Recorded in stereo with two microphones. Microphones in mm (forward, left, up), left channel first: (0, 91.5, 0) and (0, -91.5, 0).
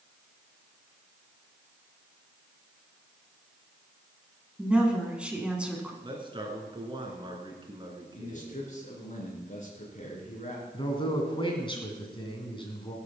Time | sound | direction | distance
4.6 | a woman speaking | 5° right (ahead or behind) | 2 m
6.0 | a man speaking | 25° right (ahead or behind) | 2.5 m
8.1 | a man speaking | 45° left (ahead or behind) | 3 m
10.7 | a man speaking | 30° left (ahead or behind) | 2 m